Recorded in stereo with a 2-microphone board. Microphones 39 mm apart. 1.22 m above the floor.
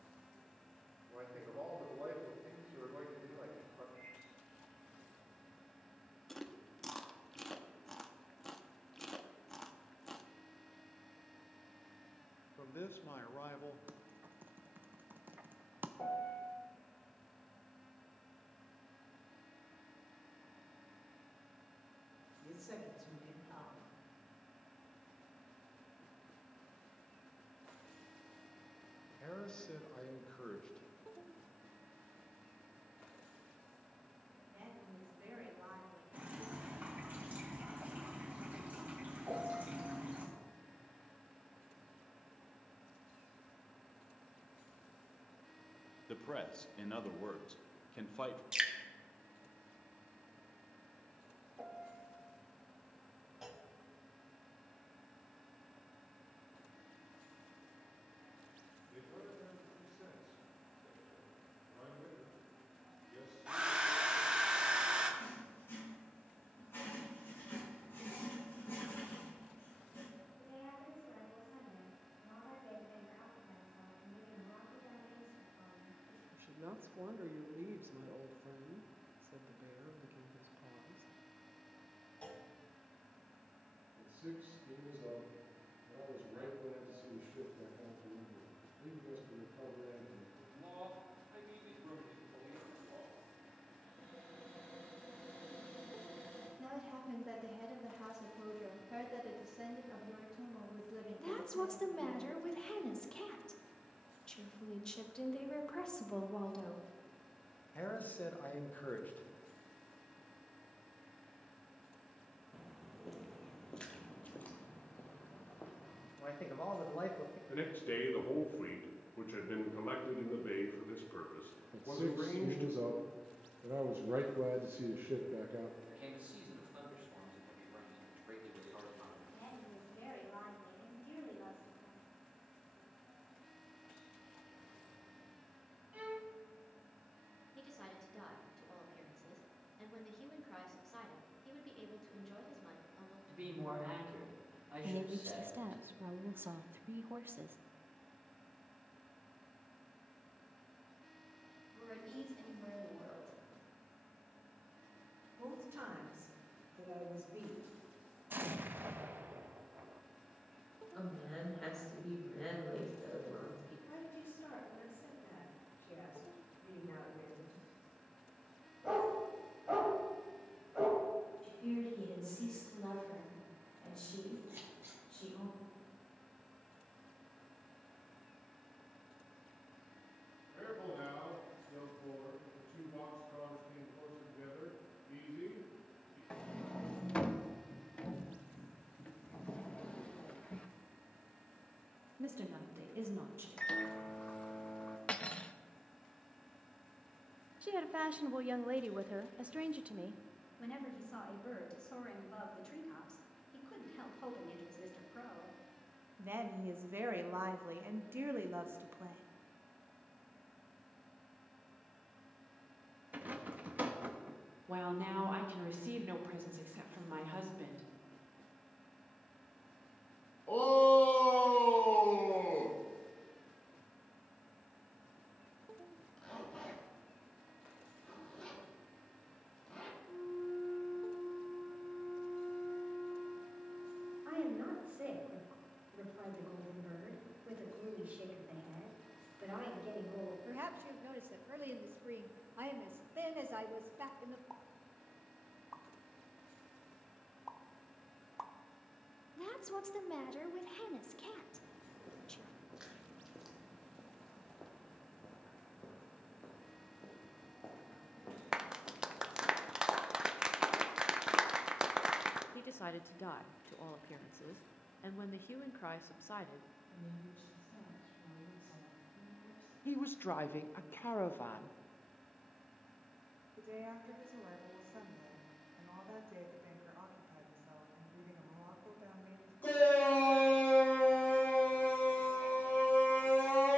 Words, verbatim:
When I think of all the delightful things you are going to do, I think about from this, my arrival Jetzt ergibt es mit dem Partner. Harris said I encouraged him. Anthony is very lively. The press, in other words, can fight. They've let him have three cents, Secretary. I'm witness. Yes, Today happens to like was Sunday, and all that day today to occupy himself in digging a rocky foundation for me. You should not squander your leaves, my old friend, said the bear, licking his paws. At six, game is up, and I was right glad to see the ship back out to windward, leaving us to recover Anthony. No, I needed Brody to pull the anchor off. Now it happened that the head of the house of Hojo heard that a descendant of Yoritomo was living. That's what's the matter with Hannah's cat. Cheerfully chipped in the irrepressible Waldo. Harris said I encouraged him. When I think of all the delightful things. The next day, the whole fleet, which had been collected in the bay for this purpose, was arranged up, and I was right glad to see the ship back out. There came a season of thunderstorms and heavy rain, which greatly retarded my work. Anthony is very lively and dearly loves his wife. He decided to die, to all appearances, and when the hue and cry subsided, he would be able to enjoy his life on what... To be more accurate, I should have said... When they reached the steps, Raoul saw three horses. We're at ease anywhere in the world. Both times that I was beat. A man has to be manly, Thelma. Why did you start when I said that? She asked, reading out a written. She feared he had ceased to love her, and she, she only. Careful now, yelled Fuller. The two boxcars came closer together. Easy. Mister Dante is not cheap. She had a fashionable young lady with her, a stranger to me. Whenever he saw a bird soaring above the treetops, he couldn't help hoping it was Mister Crow. Then he is very lively and dearly loves to play. Well, now I can receive no presents except from my husband. Oh! I am not sick, replied the golden bird, with a gloomy shake of the head, but I am getting old. Perhaps you've noticed that early in the spring, I am as thin as I was fat in the... That's what's the matter with Hannah's cat. He decided to die, to all appearances, and when the hue and cry subsided, when they reached the steps, Raoul saw three horses. He was driving a caravan. The day after his arrival was Sunday, and all that day the banker occupied himself in reading a Morocco foundation.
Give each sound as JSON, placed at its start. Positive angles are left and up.
{"t": 1.1, "sound": "a man speaking", "side_deg": -35, "distance_m": 4.0}
{"t": 3.9, "sound": "a microwave", "side_deg": 85, "distance_m": 4.0}
{"t": 6.3, "sound": "chewing", "side_deg": 10, "distance_m": 0.7}
{"t": 12.6, "sound": "a man speaking", "side_deg": 80, "distance_m": 0.7}
{"t": 13.9, "sound": "typing on a keyboard", "side_deg": -55, "distance_m": 0.5}
{"t": 16.0, "sound": "a piano", "side_deg": 70, "distance_m": 1.2}
{"t": 22.4, "sound": "a man speaking", "side_deg": 0, "distance_m": 3.5}
{"t": 29.2, "sound": "a man speaking", "side_deg": 20, "distance_m": 1.0}
{"t": 34.5, "sound": "a woman speaking", "side_deg": -65, "distance_m": 3.0}
{"t": 36.1, "sound": "dripping", "side_deg": -50, "distance_m": 3.5}
{"t": 39.3, "sound": "a piano", "side_deg": -35, "distance_m": 2.5}
{"t": 46.1, "sound": "a man speaking", "side_deg": 20, "distance_m": 0.6}
{"t": 48.5, "sound": "dripping", "side_deg": -20, "distance_m": 1.0}
{"t": 51.6, "sound": "a piano", "side_deg": -25, "distance_m": 1.1}
{"t": 53.4, "sound": "a clunk", "side_deg": -10, "distance_m": 1.3}
{"t": 58.9, "sound": "a man speaking", "side_deg": -10, "distance_m": 4.0}
{"t": 63.5, "sound": "a hair dryer", "side_deg": -25, "distance_m": 1.4}
{"t": 65.2, "sound": "writing", "side_deg": 70, "distance_m": 5.5}
{"t": 70.4, "sound": "a woman speaking", "side_deg": 85, "distance_m": 5.0}
{"t": 76.3, "sound": "a woman speaking", "side_deg": -65, "distance_m": 0.9}
{"t": 82.2, "sound": "a clunk", "side_deg": 30, "distance_m": 1.6}
{"t": 84.0, "sound": "a man speaking", "side_deg": -65, "distance_m": 4.5}
{"t": 90.4, "sound": "a man speaking", "side_deg": -75, "distance_m": 3.5}
{"t": 93.8, "sound": "a cupboard door", "side_deg": 35, "distance_m": 5.5}
{"t": 96.6, "sound": "a woman speaking", "side_deg": -25, "distance_m": 1.8}
{"t": 101.2, "sound": "a woman speaking", "side_deg": 15, "distance_m": 1.4}
{"t": 107.8, "sound": "a man speaking", "side_deg": 45, "distance_m": 1.1}
{"t": 112.5, "sound": "footsteps", "side_deg": -10, "distance_m": 1.8}
{"t": 116.2, "sound": "a man speaking", "side_deg": 45, "distance_m": 0.9}
{"t": 117.5, "sound": "a man speaking", "side_deg": 60, "distance_m": 1.2}
{"t": 121.7, "sound": "a man speaking", "side_deg": -75, "distance_m": 0.8}
{"t": 125.9, "sound": "a man speaking", "side_deg": -40, "distance_m": 3.0}
{"t": 129.3, "sound": "a woman speaking", "side_deg": 85, "distance_m": 4.0}
{"t": 135.9, "sound": "a violin", "side_deg": -45, "distance_m": 1.5}
{"t": 137.6, "sound": "a woman speaking", "side_deg": 10, "distance_m": 2.0}
{"t": 143.3, "sound": "a man speaking", "side_deg": -40, "distance_m": 3.0}
{"t": 144.8, "sound": "a woman speaking", "side_deg": -65, "distance_m": 0.6}
{"t": 151.7, "sound": "a woman speaking", "side_deg": 15, "distance_m": 3.0}
{"t": 155.4, "sound": "a woman speaking", "side_deg": -80, "distance_m": 3.5}
{"t": 158.3, "sound": "an explosion", "side_deg": -65, "distance_m": 0.6}
{"t": 160.9, "sound": "a woman speaking", "side_deg": 10, "distance_m": 4.0}
{"t": 163.8, "sound": "a woman speaking", "side_deg": 85, "distance_m": 3.5}
{"t": 168.8, "sound": "a dog barking", "side_deg": -20, "distance_m": 3.0}
{"t": 171.4, "sound": "a woman speaking", "side_deg": 30, "distance_m": 5.0}
{"t": 174.5, "sound": "scissors", "side_deg": -80, "distance_m": 3.0}
{"t": 180.5, "sound": "a man speaking", "side_deg": 65, "distance_m": 4.5}
{"t": 186.3, "sound": "a sliding door", "side_deg": 30, "distance_m": 0.7}
{"t": 192.2, "sound": "a woman speaking", "side_deg": -90, "distance_m": 1.4}
{"t": 193.6, "sound": "a microwave", "side_deg": 30, "distance_m": 0.7}
{"t": 195.1, "sound": "cutlery clinking", "side_deg": 25, "distance_m": 0.6}
{"t": 197.6, "sound": "a woman speaking", "side_deg": -35, "distance_m": 0.5}
{"t": 200.6, "sound": "a woman speaking", "side_deg": 25, "distance_m": 2.0}
{"t": 206.2, "sound": "a woman speaking", "side_deg": -70, "distance_m": 0.9}
{"t": 213.1, "sound": "a rattle", "side_deg": -50, "distance_m": 0.9}
{"t": 214.7, "sound": "a woman speaking", "side_deg": -60, "distance_m": 1.6}
{"t": 220.5, "sound": "a shout", "side_deg": 50, "distance_m": 1.7}
{"t": 226.2, "sound": "a zipper", "side_deg": 25, "distance_m": 1.9}
{"t": 230.1, "sound": "a flute", "side_deg": 35, "distance_m": 2.0}
{"t": 234.2, "sound": "a woman speaking", "side_deg": -55, "distance_m": 3.5}
{"t": 240.4, "sound": "a woman speaking", "side_deg": -65, "distance_m": 1.0}
{"t": 244.5, "sound": "a pop", "side_deg": 0, "distance_m": 0.5}
{"t": 249.4, "sound": "a woman speaking", "side_deg": 20, "distance_m": 0.7}
{"t": 251.5, "sound": "footsteps", "side_deg": -30, "distance_m": 2.5}
{"t": 258.5, "sound": "a clap", "side_deg": -20, "distance_m": 0.6}
{"t": 262.5, "sound": "a woman speaking", "side_deg": 85, "distance_m": 0.5}
{"t": 266.9, "sound": "a woman speaking", "side_deg": 70, "distance_m": 1.9}
{"t": 269.9, "sound": "a woman speaking", "side_deg": 70, "distance_m": 0.5}
{"t": 273.6, "sound": "a woman speaking", "side_deg": -75, "distance_m": 1.8}
{"t": 279.6, "sound": "a shout", "side_deg": 50, "distance_m": 5.5}